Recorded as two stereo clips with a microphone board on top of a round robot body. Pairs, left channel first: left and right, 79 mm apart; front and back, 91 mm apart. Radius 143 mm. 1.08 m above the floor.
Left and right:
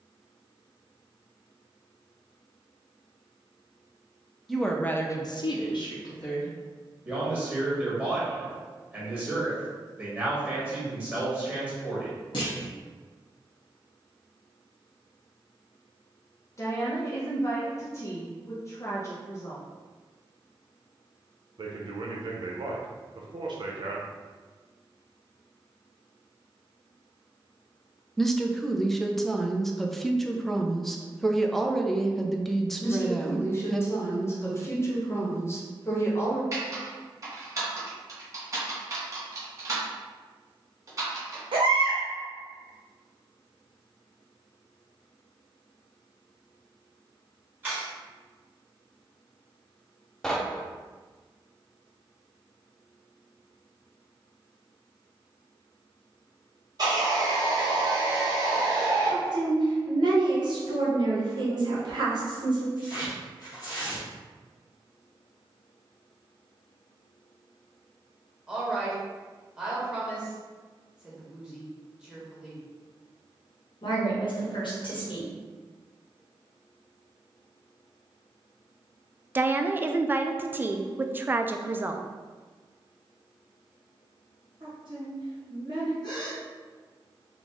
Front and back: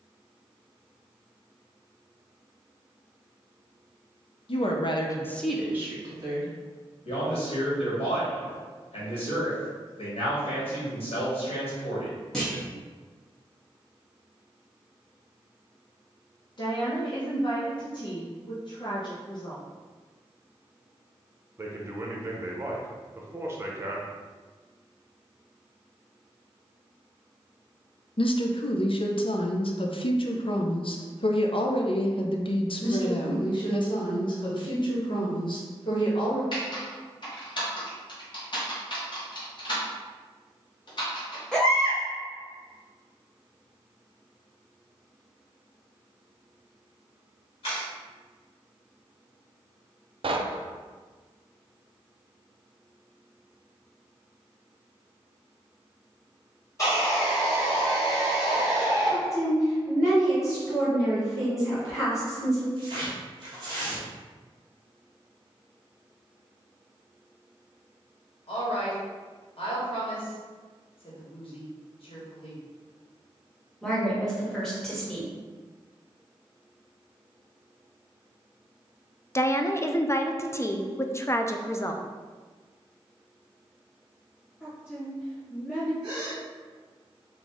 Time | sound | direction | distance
4.5 | a woman speaking | straight ahead | 0.9 m
7.0 | a man speaking | 20° right | 1.9 m
12.3 | a clunk | 80° left | 0.6 m
16.6 | a woman speaking | 40° left | 0.7 m
21.6 | a man speaking | 115° right | 0.6 m
28.2 | a woman speaking | 5° left | 0.6 m
32.8 | a woman speaking | 30° left | 1.2 m
36.5 | typing on a keyboard | 35° right | 1.5 m
41.5 | a baby crying | 85° right | 1.0 m
47.6 | a camera shutter | 25° right | 1.3 m
50.2 | knocking | 175° left | 0.5 m
56.8 | sawing | 55° right | 1.9 m
59.1 | a woman speaking | 55° right | 1.8 m
62.8 | tearing paper | 140° left | 0.6 m
68.5 | a woman speaking | 10° right | 1.6 m
73.8 | a woman speaking | 85° left | 1.6 m
79.3 | a woman speaking | 40° right | 0.5 m
84.6 | a woman speaking | 65° right | 1.6 m
86.0 | a gasp | 135° left | 1.5 m